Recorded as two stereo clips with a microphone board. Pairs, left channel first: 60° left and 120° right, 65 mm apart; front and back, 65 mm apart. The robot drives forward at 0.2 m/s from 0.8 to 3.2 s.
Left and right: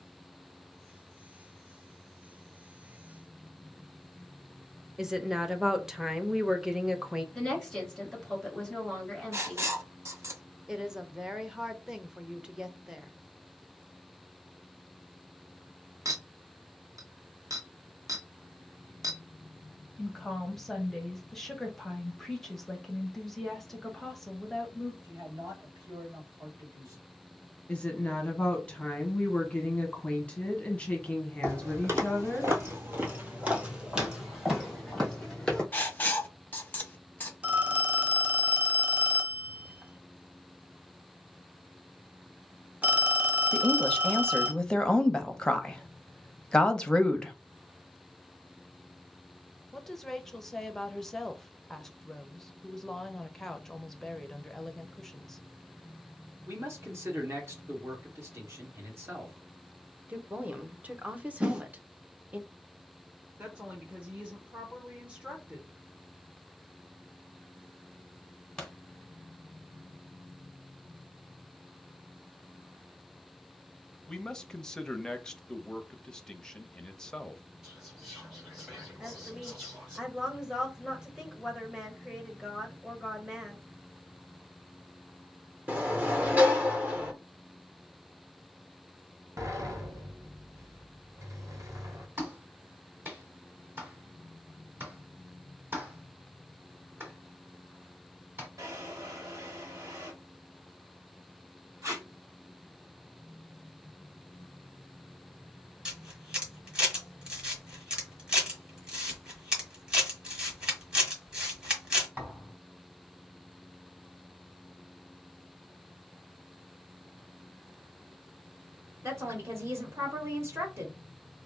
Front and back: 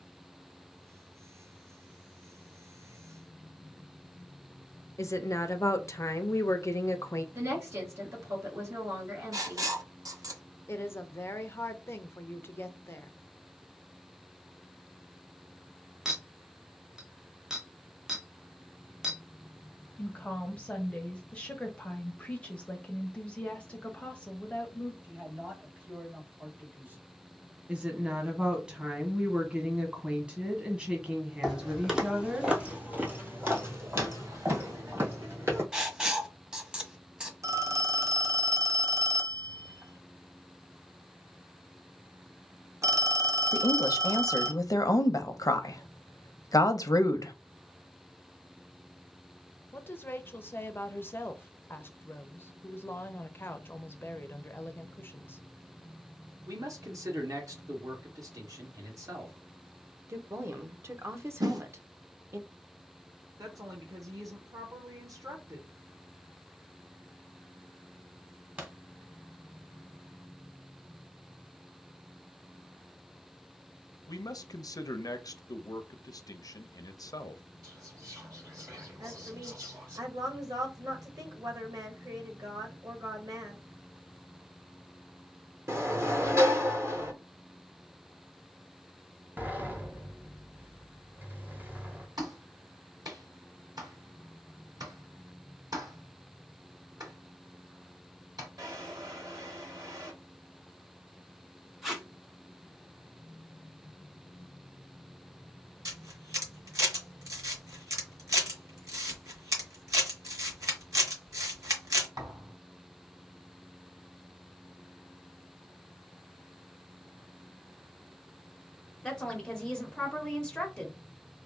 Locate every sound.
5.0 s a woman speaking: 40° right, 0.5 m
7.3 s a woman speaking: 145° left, 1.9 m
9.3 s writing: 160° right, 0.7 m
10.7 s a woman speaking: 45° right, 0.6 m
16.1 s a clink: 100° right, 0.8 m
20.0 s a woman speaking: 15° right, 0.7 m
25.0 s a man speaking: 120° right, 1.4 m
27.7 s a woman speaking: 115° left, 0.8 m
31.4 s footsteps: 90° right, 1.8 m; by 35.6 s 140° left, 2 m
35.7 s writing: 105° left, 0.6 m
37.4 s a phone ringing: 175° left, 0.5 m
43.5 s a woman speaking: 15° right, 0.6 m
49.7 s a woman speaking: 20° right, 0.5 m
56.5 s a man speaking: 160° right, 1.2 m
60.1 s a woman speaking: 175° right, 0.6 m
61.4 s a whoosh: 165° left, 0.7 m
63.4 s a woman speaking: 170° left, 0.8 m
68.6 s a pop: 130° left, 0.9 m
74.1 s a man speaking: 20° right, 0.5 m
77.6 s whispering: 160° left, 1.3 m
79.0 s a woman speaking: 160° left, 1.1 m
85.7 s a sliding door: 170° right, 0.9 m
89.4 s a sliding door: 125° right, 0.7 m
92.2 s a clap: 175° right, 2 m
98.6 s a drawer: 160° right, 1.5 m
101.8 s tape being pulled: 90° right, 1.0 m
105.8 s a camera shutter: 165° left, 1.6 m
112.2 s a thud: 175° right, 2 m
119.0 s a woman speaking: 75° right, 1.2 m